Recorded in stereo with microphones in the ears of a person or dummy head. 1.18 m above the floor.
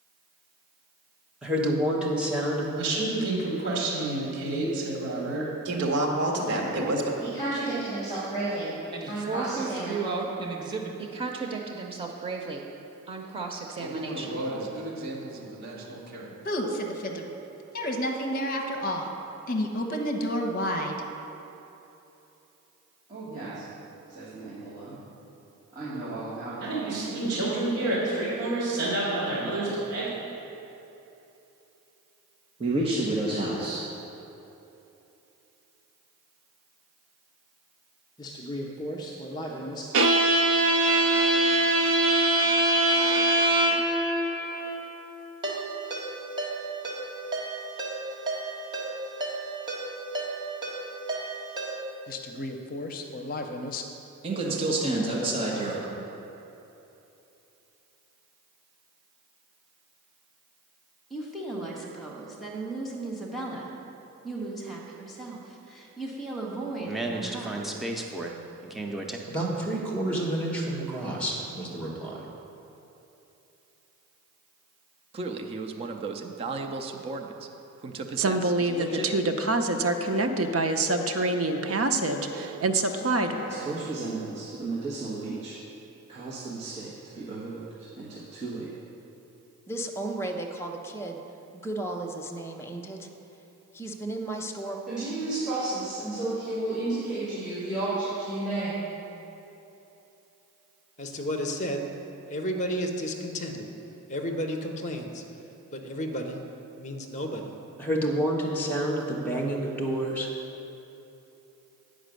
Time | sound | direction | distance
1.4 | a woman speaking | 15° right (ahead or behind) | 1.3 m
2.8 | a woman speaking | 75° right (ahead or behind) | 3 m
5.7 | a woman speaking | 75° right (ahead or behind) | 1.7 m
7.2 | a woman speaking | 10° left (ahead or behind) | 2.5 m
8.9 | a man speaking | 30° right (ahead or behind) | 1.4 m
11.0 | a woman speaking | 20° right (ahead or behind) | 0.6 m
13.8 | a man speaking | 65° right (ahead or behind) | 2 m
16.4 | a woman speaking | 40° left (ahead or behind) | 1.0 m
23.1 | a man speaking | 30° right (ahead or behind) | 2.5 m
26.6 | a man speaking | 65° right (ahead or behind) | 3.5 m
32.6 | a man speaking | 40° right (ahead or behind) | 1.1 m
38.2 | a man speaking | 15° left (ahead or behind) | 0.6 m
39.9 | a violin | 80° right | 1.0 m
45.4 | a ringtone | 30° right (ahead or behind) | 1.6 m
52.1 | a man speaking | 45° left (ahead or behind) | 0.6 m
54.2 | a man speaking | 40° right (ahead or behind) | 1.4 m
61.1 | a woman speaking | 10° right (ahead or behind) | 1.1 m
66.8 | a man speaking | 5° left (ahead or behind) | 0.5 m
69.3 | a man speaking | centre (ahead or behind) | 1.6 m
75.1 | a man speaking | 30° right (ahead or behind) | 0.5 m
78.2 | a woman speaking | 65° right (ahead or behind) | 0.6 m
83.4 | a man speaking | 45° right (ahead or behind) | 1.3 m
89.7 | a woman speaking | 5° left (ahead or behind) | 0.6 m
94.9 | a woman speaking | 10° right (ahead or behind) | 3 m
101.0 | a man speaking | 30° left (ahead or behind) | 0.7 m
107.8 | a woman speaking | centre (ahead or behind) | 1.0 m